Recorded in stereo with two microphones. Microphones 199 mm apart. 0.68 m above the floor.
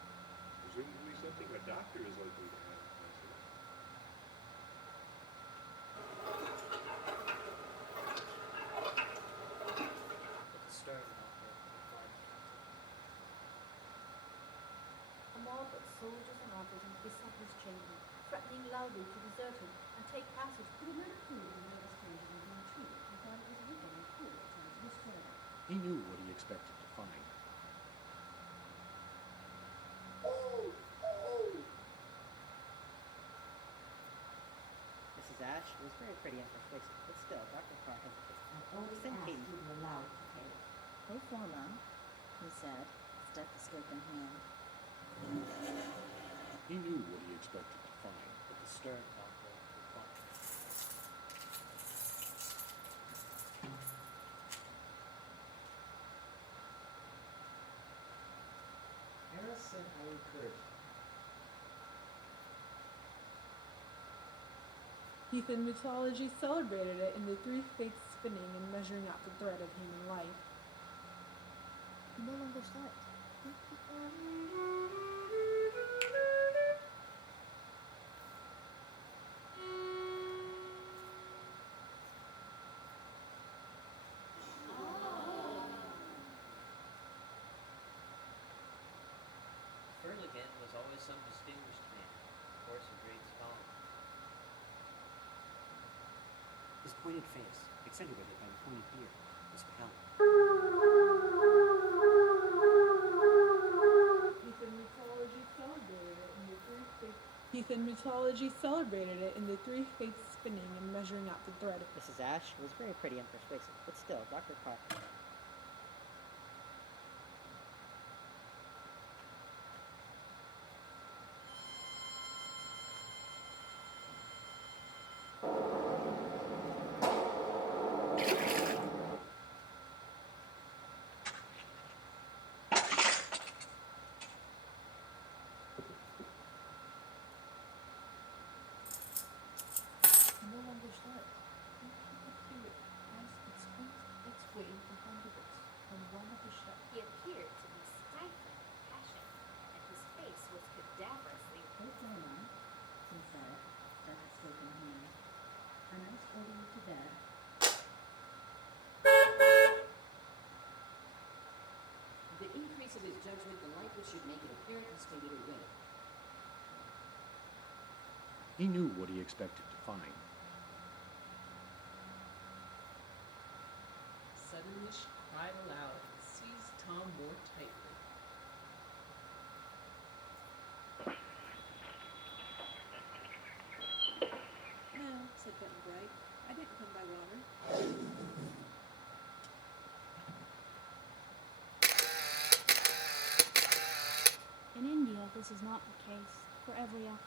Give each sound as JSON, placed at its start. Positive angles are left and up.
{"t": 0.6, "sound": "a man speaking", "side_deg": -65, "distance_m": 3.0}
{"t": 6.0, "sound": "dishes clattering", "side_deg": -25, "distance_m": 5.0}
{"t": 10.5, "sound": "a man speaking", "side_deg": 55, "distance_m": 2.5}
{"t": 15.3, "sound": "a woman speaking", "side_deg": 10, "distance_m": 3.0}
{"t": 20.8, "sound": "a woman speaking", "side_deg": 70, "distance_m": 3.5}
{"t": 25.7, "sound": "a man speaking", "side_deg": -5, "distance_m": 0.9}
{"t": 30.2, "sound": "a bird", "side_deg": 15, "distance_m": 7.5}
{"t": 35.2, "sound": "a man speaking", "side_deg": -40, "distance_m": 1.6}
{"t": 38.5, "sound": "a woman speaking", "side_deg": 15, "distance_m": 5.5}
{"t": 41.1, "sound": "a woman speaking", "side_deg": 20, "distance_m": 1.2}
{"t": 45.0, "sound": "a toilet flushing", "side_deg": 30, "distance_m": 3.0}
{"t": 46.7, "sound": "a man speaking", "side_deg": -40, "distance_m": 1.3}
{"t": 48.5, "sound": "a man speaking", "side_deg": 35, "distance_m": 1.5}
{"t": 50.1, "sound": "keys jangling", "side_deg": -15, "distance_m": 4.0}
{"t": 53.6, "sound": "a snare drum", "side_deg": -10, "distance_m": 7.5}
{"t": 59.3, "sound": "a man speaking", "side_deg": 45, "distance_m": 6.0}
{"t": 65.3, "sound": "a woman speaking", "side_deg": 25, "distance_m": 1.2}
{"t": 72.2, "sound": "a woman speaking", "side_deg": 20, "distance_m": 0.8}
{"t": 73.9, "sound": "a flute", "side_deg": -55, "distance_m": 2.5}
{"t": 76.0, "sound": "a finger snap", "side_deg": 25, "distance_m": 1.4}
{"t": 79.5, "sound": "a violin", "side_deg": 50, "distance_m": 3.0}
{"t": 84.4, "sound": "a gasp", "side_deg": 30, "distance_m": 1.2}
{"t": 89.9, "sound": "a man speaking", "side_deg": 55, "distance_m": 3.0}
{"t": 96.8, "sound": "a man speaking", "side_deg": -45, "distance_m": 1.5}
{"t": 100.2, "sound": "an alarm", "side_deg": 55, "distance_m": 1.5}
{"t": 104.4, "sound": "a woman speaking", "side_deg": -10, "distance_m": 5.5}
{"t": 107.5, "sound": "a woman speaking", "side_deg": -30, "distance_m": 1.1}
{"t": 112.0, "sound": "a man speaking", "side_deg": -35, "distance_m": 0.6}
{"t": 114.9, "sound": "a clap", "side_deg": 80, "distance_m": 5.5}
{"t": 121.4, "sound": "a violin", "side_deg": -70, "distance_m": 3.5}
{"t": 125.4, "sound": "a gunshot", "side_deg": 20, "distance_m": 9.0}
{"t": 128.2, "sound": "a splash", "side_deg": -45, "distance_m": 0.9}
{"t": 131.2, "sound": "crushing", "side_deg": 5, "distance_m": 9.0}
{"t": 135.8, "sound": "a dropped coin", "side_deg": 30, "distance_m": 1.4}
{"t": 140.4, "sound": "a woman speaking", "side_deg": -10, "distance_m": 4.0}
{"t": 146.9, "sound": "a woman speaking", "side_deg": -10, "distance_m": 3.5}
{"t": 151.8, "sound": "a woman speaking", "side_deg": 75, "distance_m": 4.5}
{"t": 157.6, "sound": "a clap", "side_deg": -25, "distance_m": 1.1}
{"t": 159.0, "sound": "a car horn", "side_deg": 70, "distance_m": 2.5}
{"t": 162.3, "sound": "a man speaking", "side_deg": 20, "distance_m": 9.5}
{"t": 168.6, "sound": "a man speaking", "side_deg": 5, "distance_m": 0.6}
{"t": 174.4, "sound": "a woman speaking", "side_deg": 70, "distance_m": 2.5}
{"t": 181.0, "sound": "a squeak", "side_deg": 5, "distance_m": 0.5}
{"t": 184.9, "sound": "a woman speaking", "side_deg": -45, "distance_m": 1.8}
{"t": 187.6, "sound": "tape being pulled", "side_deg": -65, "distance_m": 2.5}
{"t": 191.8, "sound": "a camera shutter", "side_deg": -55, "distance_m": 0.5}
{"t": 194.8, "sound": "a woman speaking", "side_deg": -30, "distance_m": 0.7}